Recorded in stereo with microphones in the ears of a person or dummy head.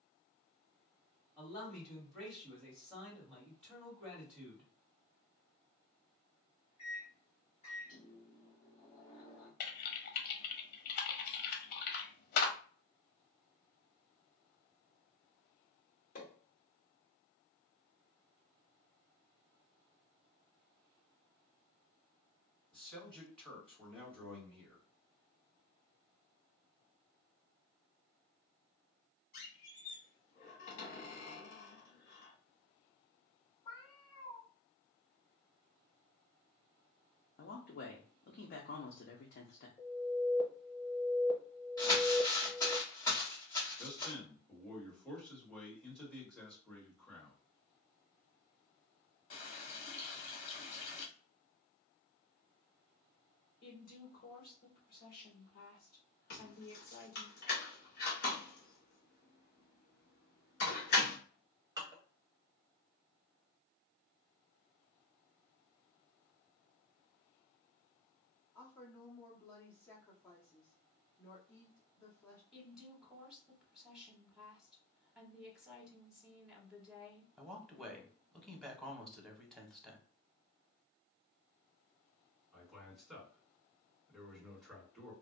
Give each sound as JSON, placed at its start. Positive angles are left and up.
{"t": 1.4, "sound": "a man speaking", "side_deg": 5, "distance_m": 1.5}
{"t": 6.8, "sound": "a microwave", "side_deg": 35, "distance_m": 1.3}
{"t": 9.6, "sound": "typing on a keyboard", "side_deg": 65, "distance_m": 0.6}
{"t": 16.1, "sound": "a pop", "side_deg": 45, "distance_m": 1.3}
{"t": 22.7, "sound": "a man speaking", "side_deg": 5, "distance_m": 1.7}
{"t": 29.3, "sound": "a squeak", "side_deg": 50, "distance_m": 1.1}
{"t": 33.6, "sound": "a cat meowing", "side_deg": 30, "distance_m": 1.8}
{"t": 37.4, "sound": "a man speaking", "side_deg": 55, "distance_m": 0.6}
{"t": 39.8, "sound": "an alarm", "side_deg": 20, "distance_m": 0.7}
{"t": 41.8, "sound": "crumpling", "side_deg": 20, "distance_m": 1.4}
{"t": 43.8, "sound": "a man speaking", "side_deg": 0, "distance_m": 1.3}
{"t": 49.3, "sound": "a running tap", "side_deg": 40, "distance_m": 0.8}
{"t": 53.6, "sound": "a woman speaking", "side_deg": 50, "distance_m": 1.0}
{"t": 56.3, "sound": "keys jangling", "side_deg": 55, "distance_m": 1.6}
{"t": 61.8, "sound": "dishes clattering", "side_deg": -25, "distance_m": 1.1}
{"t": 68.5, "sound": "a woman speaking", "side_deg": 15, "distance_m": 1.3}
{"t": 72.5, "sound": "a woman speaking", "side_deg": 0, "distance_m": 0.6}
{"t": 77.4, "sound": "a man speaking", "side_deg": 5, "distance_m": 0.6}
{"t": 82.5, "sound": "a man speaking", "side_deg": 0, "distance_m": 1.7}